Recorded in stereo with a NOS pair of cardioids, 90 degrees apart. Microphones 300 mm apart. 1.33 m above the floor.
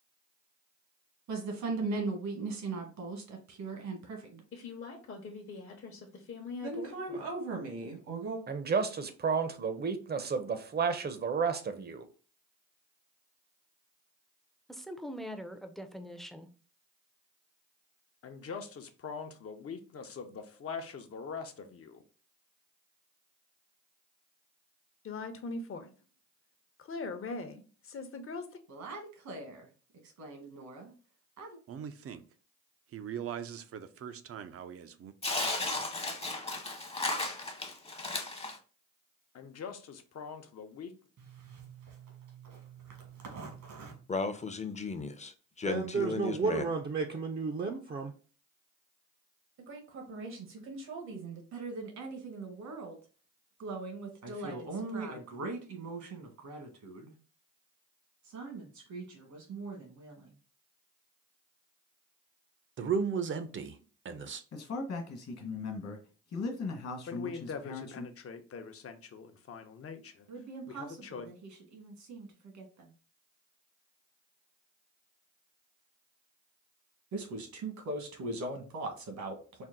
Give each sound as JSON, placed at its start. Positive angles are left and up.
{"t": 1.3, "sound": "a woman speaking", "azimuth_deg": -65, "distance_m": 1.5}
{"t": 4.5, "sound": "a woman speaking", "azimuth_deg": 45, "distance_m": 0.9}
{"t": 6.6, "sound": "a woman speaking", "azimuth_deg": -65, "distance_m": 1.4}
{"t": 8.5, "sound": "a man speaking", "azimuth_deg": -30, "distance_m": 0.7}
{"t": 14.7, "sound": "a woman speaking", "azimuth_deg": 0, "distance_m": 0.6}
{"t": 18.2, "sound": "a man speaking", "azimuth_deg": 50, "distance_m": 0.7}
{"t": 25.1, "sound": "a woman speaking", "azimuth_deg": 45, "distance_m": 0.8}
{"t": 28.7, "sound": "a woman speaking", "azimuth_deg": -65, "distance_m": 1.5}
{"t": 31.7, "sound": "a man speaking", "azimuth_deg": -50, "distance_m": 0.6}
{"t": 35.2, "sound": "tearing paper", "azimuth_deg": 20, "distance_m": 0.9}
{"t": 39.4, "sound": "a man speaking", "azimuth_deg": 55, "distance_m": 0.8}
{"t": 41.2, "sound": "a zipper", "azimuth_deg": -70, "distance_m": 1.6}
{"t": 44.1, "sound": "a man speaking", "azimuth_deg": 25, "distance_m": 0.7}
{"t": 45.6, "sound": "a man speaking", "azimuth_deg": -35, "distance_m": 0.6}
{"t": 49.6, "sound": "a woman speaking", "azimuth_deg": -65, "distance_m": 1.2}
{"t": 51.5, "sound": "a woman speaking", "azimuth_deg": -65, "distance_m": 1.5}
{"t": 54.2, "sound": "a man speaking", "azimuth_deg": -65, "distance_m": 1.6}
{"t": 58.2, "sound": "a woman speaking", "azimuth_deg": -65, "distance_m": 1.6}
{"t": 62.8, "sound": "a man speaking", "azimuth_deg": -40, "distance_m": 0.7}
{"t": 64.5, "sound": "a man speaking", "azimuth_deg": 55, "distance_m": 1.4}
{"t": 67.1, "sound": "a man speaking", "azimuth_deg": 50, "distance_m": 0.8}
{"t": 70.3, "sound": "a woman speaking", "azimuth_deg": -70, "distance_m": 1.7}
{"t": 77.1, "sound": "a man speaking", "azimuth_deg": -65, "distance_m": 1.5}